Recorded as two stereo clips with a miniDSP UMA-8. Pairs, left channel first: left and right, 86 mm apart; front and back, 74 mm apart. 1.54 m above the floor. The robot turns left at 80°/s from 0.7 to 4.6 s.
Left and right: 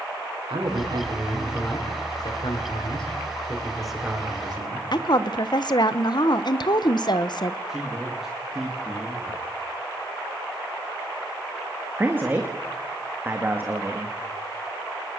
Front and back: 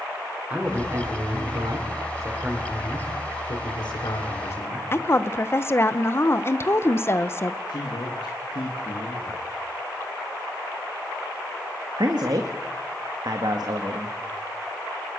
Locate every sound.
0.5 s a man speaking: 110° right, 7 m; by 4.8 s 60° right, 7 m
4.9 s a woman speaking: 55° left, 1.2 m
7.7 s a man speaking: 5° right, 3 m
12.0 s a man speaking: 155° right, 2 m